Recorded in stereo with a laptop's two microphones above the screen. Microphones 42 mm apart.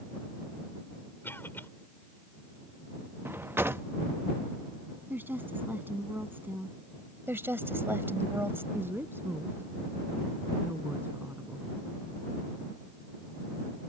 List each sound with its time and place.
1.2 s a cough: 70° left (ahead or behind)
3.2 s a drawer: 75° right (ahead or behind)
5.1 s a woman speaking: 60° right (ahead or behind)
7.3 s a woman speaking: 70° right (ahead or behind)
8.7 s a woman speaking: 70° right (ahead or behind)